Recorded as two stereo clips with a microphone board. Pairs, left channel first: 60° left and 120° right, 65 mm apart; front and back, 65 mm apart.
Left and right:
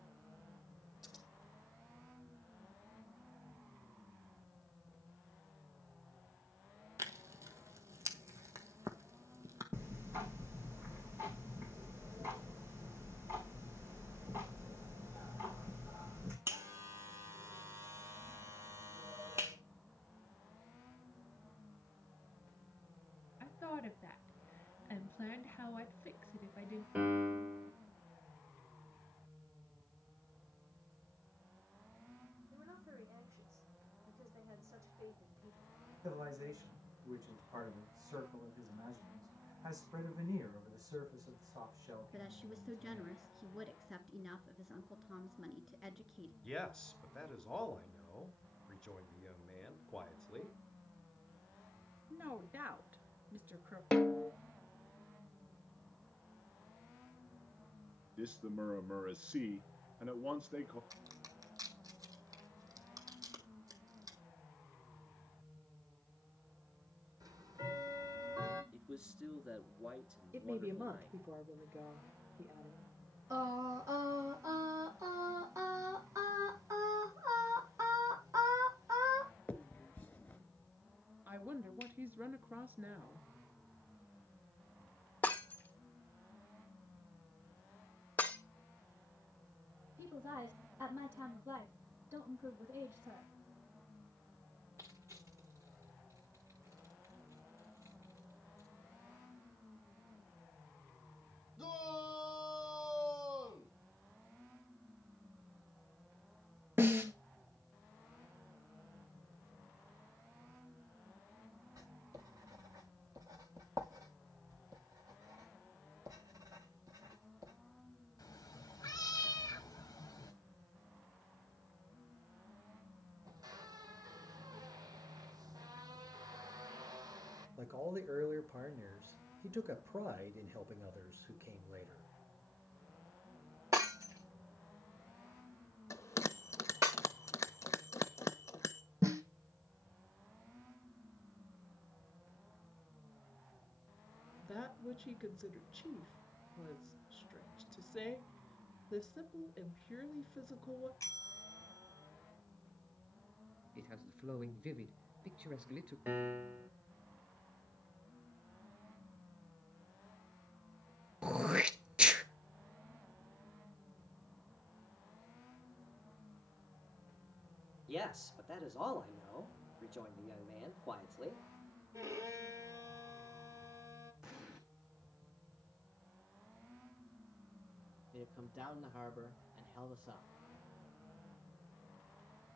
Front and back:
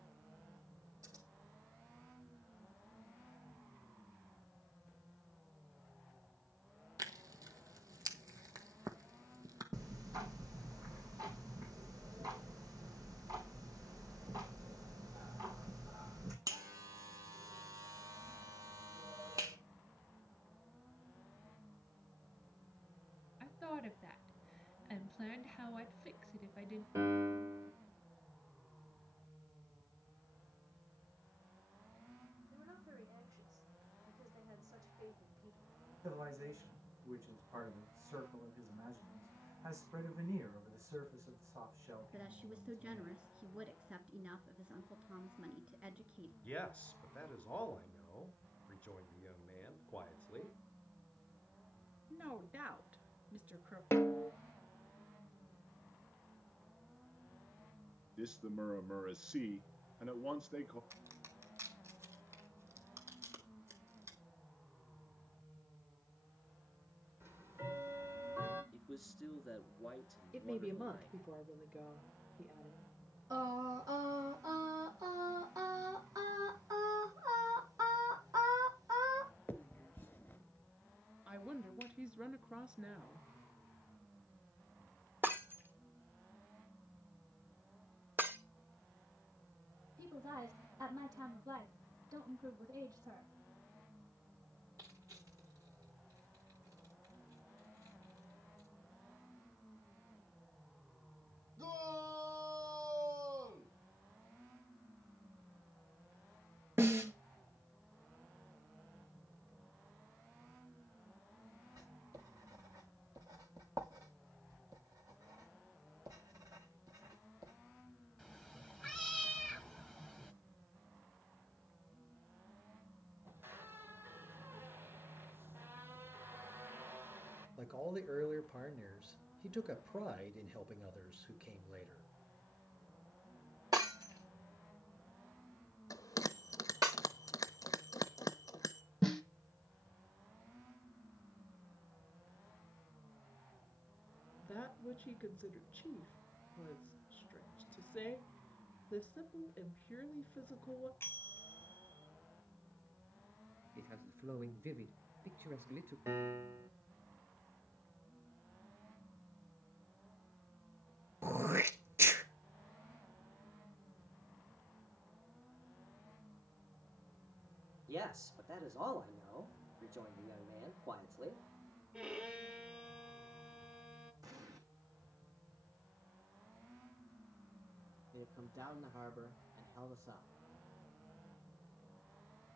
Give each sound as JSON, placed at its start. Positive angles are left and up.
{"t": 1.0, "sound": "scissors", "azimuth_deg": 155, "distance_m": 3.5}
{"t": 7.0, "sound": "tearing paper", "azimuth_deg": -160, "distance_m": 1.3}
{"t": 9.7, "sound": "ticking", "azimuth_deg": -170, "distance_m": 4.0}
{"t": 16.5, "sound": "a buzzer", "azimuth_deg": -165, "distance_m": 1.5}
{"t": 23.4, "sound": "a woman speaking", "azimuth_deg": 85, "distance_m": 1.4}
{"t": 26.9, "sound": "a piano", "azimuth_deg": 180, "distance_m": 2.0}
{"t": 32.5, "sound": "a woman speaking", "azimuth_deg": -160, "distance_m": 5.0}
{"t": 36.0, "sound": "a man speaking", "azimuth_deg": -140, "distance_m": 7.0}
{"t": 42.1, "sound": "a woman speaking", "azimuth_deg": 165, "distance_m": 1.1}
{"t": 46.4, "sound": "a man speaking", "azimuth_deg": 0, "distance_m": 1.3}
{"t": 52.1, "sound": "a woman speaking", "azimuth_deg": -135, "distance_m": 1.2}
{"t": 53.9, "sound": "a snare drum", "azimuth_deg": -10, "distance_m": 1.1}
{"t": 58.2, "sound": "a man speaking", "azimuth_deg": -125, "distance_m": 1.2}
{"t": 60.9, "sound": "a crack", "azimuth_deg": -135, "distance_m": 1.4}
{"t": 67.2, "sound": "ticking", "azimuth_deg": -130, "distance_m": 2.0}
{"t": 68.7, "sound": "a man speaking", "azimuth_deg": -85, "distance_m": 1.2}
{"t": 70.3, "sound": "a woman speaking", "azimuth_deg": -125, "distance_m": 1.7}
{"t": 73.3, "sound": "singing", "azimuth_deg": -160, "distance_m": 4.5}
{"t": 79.5, "sound": "a finger snap", "azimuth_deg": 25, "distance_m": 1.1}
{"t": 81.3, "sound": "a woman speaking", "azimuth_deg": -120, "distance_m": 1.2}
{"t": 85.2, "sound": "breaking glass", "azimuth_deg": 125, "distance_m": 1.5}
{"t": 90.0, "sound": "a woman speaking", "azimuth_deg": -170, "distance_m": 5.0}
{"t": 94.8, "sound": "crushing", "azimuth_deg": -160, "distance_m": 9.0}
{"t": 101.6, "sound": "a shout", "azimuth_deg": 165, "distance_m": 4.0}
{"t": 106.8, "sound": "a snare drum", "azimuth_deg": -155, "distance_m": 1.5}
{"t": 111.8, "sound": "writing", "azimuth_deg": -150, "distance_m": 2.5}
{"t": 118.2, "sound": "a cat meowing", "azimuth_deg": 95, "distance_m": 1.1}
{"t": 123.2, "sound": "a squeak", "azimuth_deg": -125, "distance_m": 0.5}
{"t": 127.6, "sound": "a man speaking", "azimuth_deg": -110, "distance_m": 1.6}
{"t": 133.7, "sound": "breaking glass", "azimuth_deg": -160, "distance_m": 4.0}
{"t": 135.9, "sound": "a bell", "azimuth_deg": 20, "distance_m": 0.6}
{"t": 139.0, "sound": "a snare drum", "azimuth_deg": -85, "distance_m": 1.1}
{"t": 144.4, "sound": "a woman speaking", "azimuth_deg": -10, "distance_m": 1.2}
{"t": 151.0, "sound": "a bell", "azimuth_deg": 45, "distance_m": 0.8}
{"t": 153.8, "sound": "a man speaking", "azimuth_deg": 180, "distance_m": 1.3}
{"t": 156.1, "sound": "a piano", "azimuth_deg": -165, "distance_m": 1.2}
{"t": 161.2, "sound": "throat clearing", "azimuth_deg": 175, "distance_m": 0.7}
{"t": 167.9, "sound": "a man speaking", "azimuth_deg": 155, "distance_m": 3.0}
{"t": 171.9, "sound": "a violin", "azimuth_deg": -110, "distance_m": 1.3}
{"t": 174.2, "sound": "an explosion", "azimuth_deg": 165, "distance_m": 2.5}
{"t": 178.1, "sound": "a man speaking", "azimuth_deg": 175, "distance_m": 2.5}